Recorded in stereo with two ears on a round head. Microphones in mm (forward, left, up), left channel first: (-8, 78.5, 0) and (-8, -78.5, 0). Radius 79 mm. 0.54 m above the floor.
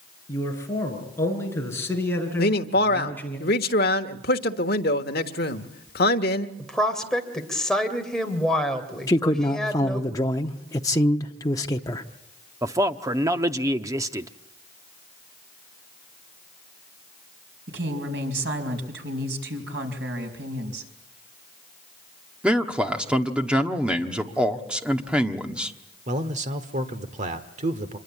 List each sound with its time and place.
0.3 s a man speaking: 15° left (ahead or behind), 7 m; by 3.4 s 10° left (ahead or behind), 4 m
2.4 s a man speaking: 60° left (ahead or behind), 1.3 m
6.6 s a woman speaking: 5° left (ahead or behind), 3 m
9.1 s a man speaking: 20° left (ahead or behind), 0.7 m
12.6 s a man speaking: 20° right (ahead or behind), 0.7 m
17.7 s a woman speaking: 70° right (ahead or behind), 4.5 m
22.4 s a man speaking: 5° right (ahead or behind), 1.3 m
26.1 s a man speaking: 40° right (ahead or behind), 1.4 m